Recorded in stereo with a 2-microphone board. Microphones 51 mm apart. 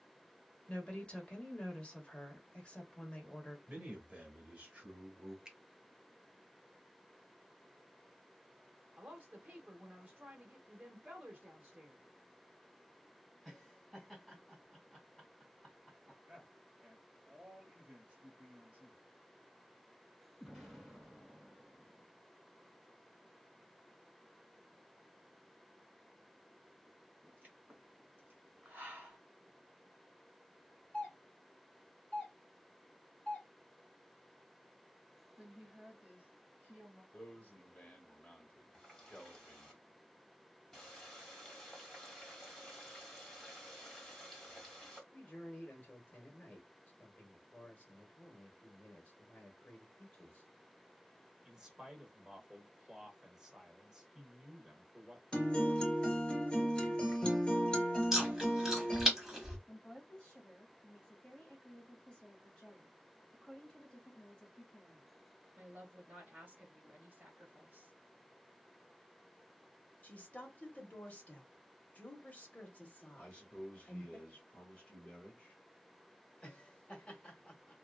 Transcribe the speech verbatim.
Nobody took any notice of her, except when they ordered. Many of them, it is true. I lost the paper when I was trying to get to them fellers downstairs. All events would be easy. When he had his heel. Those in the van were mounted, galloping. We journeyed until ten at night, stopping the forest and only a few minutes to buy a crate of peaches. In spite of muffled cloth and silence, he knew them for what they were. On board with sugar makes a very agreeable preserve or jelly, according to the different modes of preparing. My love would not ask of you any sacrifice. She stopped at the doorstep, drew her skirts aside. I suppose he has promised you marriage?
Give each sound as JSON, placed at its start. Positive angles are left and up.
{"t": 0.7, "sound": "a woman speaking", "side_deg": 25, "distance_m": 0.9}
{"t": 3.7, "sound": "a man speaking", "side_deg": -25, "distance_m": 1.3}
{"t": 5.5, "sound": "a finger snap", "side_deg": -15, "distance_m": 0.6}
{"t": 9.0, "sound": "a woman speaking", "side_deg": -25, "distance_m": 1.0}
{"t": 13.4, "sound": "laughter", "side_deg": 0, "distance_m": 2.0}
{"t": 16.3, "sound": "a man speaking", "side_deg": -25, "distance_m": 1.6}
{"t": 20.4, "sound": "an explosion", "side_deg": 0, "distance_m": 2.0}
{"t": 27.2, "sound": "a pop", "side_deg": -35, "distance_m": 1.7}
{"t": 30.9, "sound": "a doorbell", "side_deg": 20, "distance_m": 1.9}
{"t": 35.4, "sound": "a woman speaking", "side_deg": -25, "distance_m": 1.6}
{"t": 37.1, "sound": "a man speaking", "side_deg": 15, "distance_m": 1.2}
{"t": 38.7, "sound": "a running tap", "side_deg": 10, "distance_m": 1.4}
{"t": 45.1, "sound": "a man speaking", "side_deg": 30, "distance_m": 0.9}
{"t": 51.5, "sound": "a man speaking", "side_deg": -15, "distance_m": 0.9}
{"t": 55.3, "sound": "a guitar", "side_deg": 20, "distance_m": 0.8}
{"t": 58.1, "sound": "chewing", "side_deg": -10, "distance_m": 1.2}
{"t": 59.7, "sound": "a woman speaking", "side_deg": 15, "distance_m": 1.5}
{"t": 65.6, "sound": "a woman speaking", "side_deg": -40, "distance_m": 1.6}
{"t": 70.0, "sound": "a woman speaking", "side_deg": 35, "distance_m": 1.1}
{"t": 73.2, "sound": "a man speaking", "side_deg": 25, "distance_m": 1.6}
{"t": 76.4, "sound": "laughter", "side_deg": 20, "distance_m": 1.2}